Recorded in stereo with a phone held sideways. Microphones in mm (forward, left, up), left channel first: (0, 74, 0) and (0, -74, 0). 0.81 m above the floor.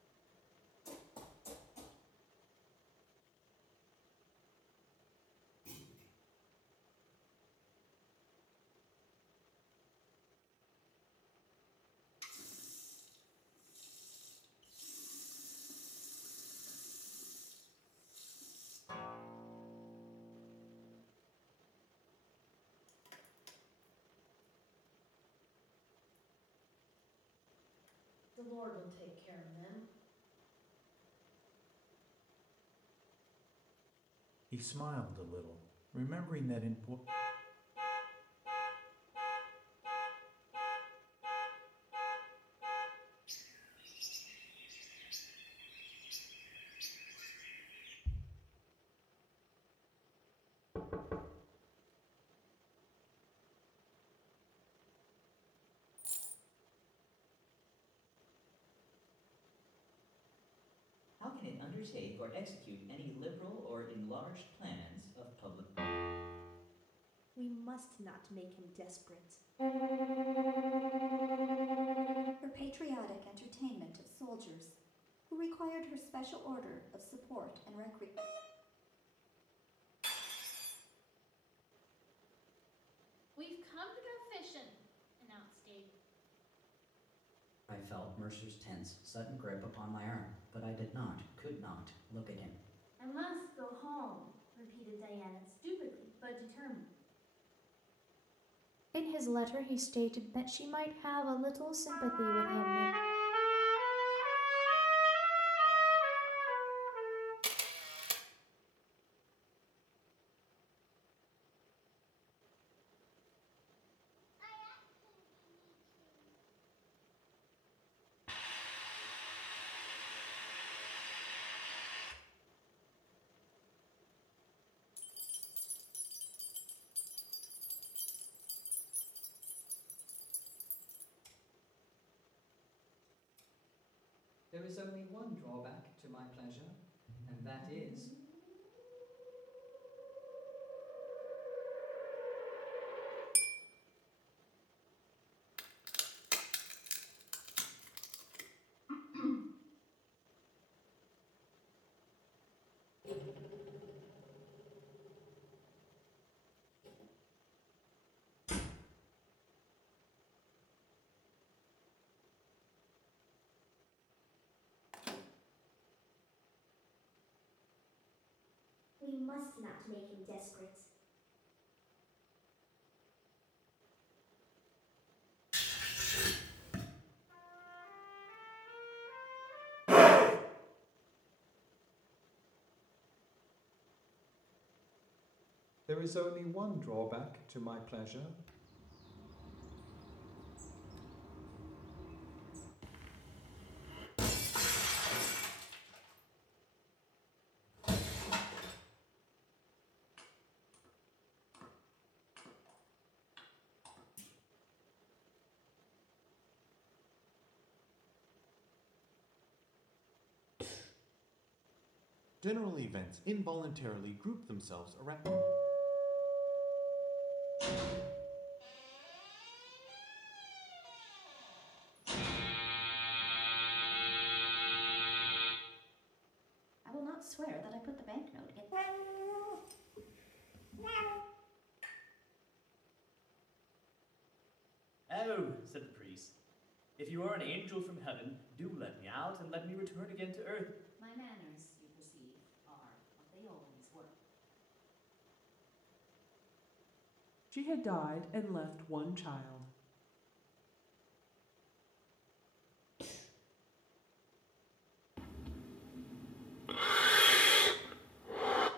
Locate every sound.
0.8 s running footsteps: 25° left (ahead or behind), 2.5 m; by 2.0 s 60° left (ahead or behind), 2.5 m
5.7 s a clunk: 75° left (ahead or behind), 4 m
12.2 s a running tap: 40° left (ahead or behind), 1.2 m
18.9 s a guitar: 30° left (ahead or behind), 2.5 m
22.9 s crushing: 50° left (ahead or behind), 1.2 m
28.4 s a woman speaking: 70° left (ahead or behind), 4 m
34.5 s a man speaking: 15° right (ahead or behind), 0.8 m
37.1 s an alarm: 55° left (ahead or behind), 3.5 m
43.3 s a bird: 65° left (ahead or behind), 1.2 m
48.1 s a thud: 40° left (ahead or behind), 0.8 m
50.8 s knocking: 5° left (ahead or behind), 1.3 m
56.0 s a dropped coin: 45° right (ahead or behind), 0.5 m
61.2 s a man speaking: 65° left (ahead or behind), 3 m
65.8 s a piano: 10° left (ahead or behind), 2.5 m
67.4 s a woman speaking: centre (ahead or behind), 0.7 m
69.6 s a violin: 40° left (ahead or behind), 0.7 m
72.4 s a woman speaking: 15° left (ahead or behind), 1.7 m
78.2 s a doorbell: 35° left (ahead or behind), 1.4 m
80.0 s cutlery clinking: 85° left, 4 m
83.4 s a woman speaking: 10° right (ahead or behind), 2 m
87.7 s a man speaking: 25° left (ahead or behind), 2.5 m
93.0 s a woman speaking: 20° left (ahead or behind), 4.5 m
98.9 s a woman speaking: 25° right (ahead or behind), 0.6 m
101.9 s a trumpet: 5° right (ahead or behind), 1.9 m
107.4 s a camera shutter: 45° right (ahead or behind), 0.6 m
114.4 s a child speaking: 30° left (ahead or behind), 1.5 m
118.3 s a hiss: 10° left (ahead or behind), 1.2 m
125.0 s keys jangling: 45° left (ahead or behind), 0.6 m
131.2 s scissors: 25° left (ahead or behind), 3 m
134.5 s a man speaking: centre (ahead or behind), 2.5 m
137.1 s a whoosh: 45° left (ahead or behind), 4 m
143.3 s a bell: 15° right (ahead or behind), 0.7 m
145.6 s a crack: 10° right (ahead or behind), 0.9 m
148.9 s throat clearing: 35° left (ahead or behind), 1.3 m
153.0 s cutlery clinking: 85° left, 1.6 m
158.5 s a door slam: 55° left (ahead or behind), 0.9 m
164.9 s a microwave: 5° right (ahead or behind), 0.6 m
169.0 s a woman speaking: 25° left (ahead or behind), 3 m
175.5 s writing: 20° left (ahead or behind), 1.7 m
177.3 s a trumpet: 25° left (ahead or behind), 4 m
179.9 s a scream: 10° right (ahead or behind), 0.9 m
185.9 s a man speaking: 20° right (ahead or behind), 0.9 m
188.5 s a bird: 40° right (ahead or behind), 1.1 m
192.8 s breathing: 45° right (ahead or behind), 0.8 m
194.2 s breaking glass: 35° left (ahead or behind), 1.5 m
200.2 s chopping: centre (ahead or behind), 2.5 m
204.2 s a clunk: 65° left (ahead or behind), 0.9 m
210.6 s breathing: 15° right (ahead or behind), 0.6 m
212.4 s a man speaking: 30° right (ahead or behind), 0.6 m
215.2 s a guitar: 25° right (ahead or behind), 1.0 m
217.6 s a door slam: 50° left (ahead or behind), 3 m
222.2 s a buzzer: 15° left (ahead or behind), 2.5 m
226.8 s a woman speaking: 5° right (ahead or behind), 1.5 m
228.7 s a cat meowing: 65° left (ahead or behind), 0.8 m
231.8 s tapping: 55° left (ahead or behind), 4 m
235.1 s a man speaking: 5° left (ahead or behind), 1.5 m
241.0 s a woman speaking: 20° left (ahead or behind), 4.5 m
247.5 s a woman speaking: 20° left (ahead or behind), 0.7 m
253.0 s breathing: 55° left (ahead or behind), 0.9 m
255.2 s breathing: 10° left (ahead or behind), 0.5 m